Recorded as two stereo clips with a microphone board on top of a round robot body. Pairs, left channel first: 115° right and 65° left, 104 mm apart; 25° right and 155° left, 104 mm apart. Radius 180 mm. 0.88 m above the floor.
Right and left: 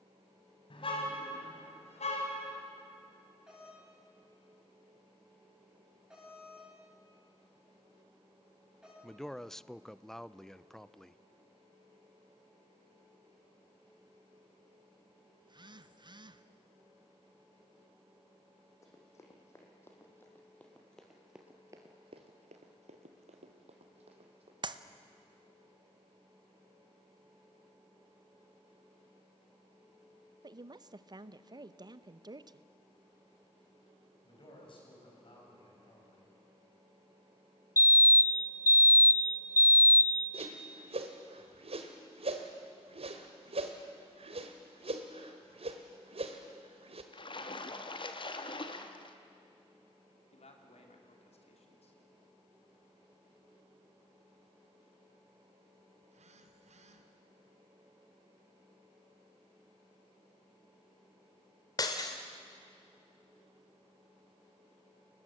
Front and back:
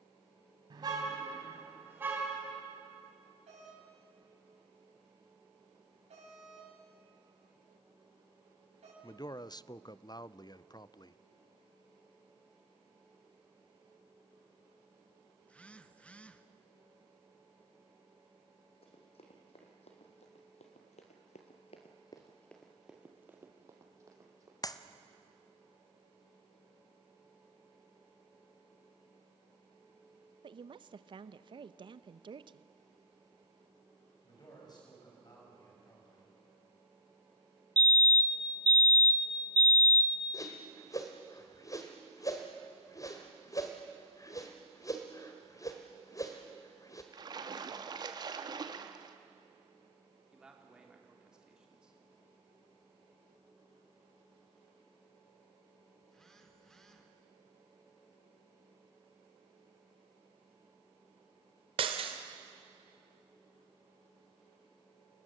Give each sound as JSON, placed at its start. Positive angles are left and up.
{"t": 0.7, "sound": "a car horn", "azimuth_deg": -155, "distance_m": 3.0}
{"t": 3.5, "sound": "a doorbell", "azimuth_deg": 150, "distance_m": 7.5}
{"t": 9.0, "sound": "a man speaking", "azimuth_deg": -30, "distance_m": 0.6}
{"t": 15.4, "sound": "a phone buzzing", "azimuth_deg": 50, "distance_m": 1.1}
{"t": 18.8, "sound": "running footsteps", "azimuth_deg": -50, "distance_m": 3.5}
{"t": 24.6, "sound": "a clap", "azimuth_deg": 25, "distance_m": 0.9}
{"t": 30.4, "sound": "a woman speaking", "azimuth_deg": 115, "distance_m": 0.8}
{"t": 34.2, "sound": "a man speaking", "azimuth_deg": -75, "distance_m": 6.5}
{"t": 37.8, "sound": "a fire alarm", "azimuth_deg": -85, "distance_m": 1.5}
{"t": 40.3, "sound": "a whoosh", "azimuth_deg": 35, "distance_m": 1.3}
{"t": 47.1, "sound": "a splash", "azimuth_deg": -155, "distance_m": 1.4}
{"t": 50.3, "sound": "a man speaking", "azimuth_deg": -120, "distance_m": 3.5}
{"t": 56.0, "sound": "a phone buzzing", "azimuth_deg": 65, "distance_m": 1.4}
{"t": 61.8, "sound": "breaking glass", "azimuth_deg": -170, "distance_m": 1.2}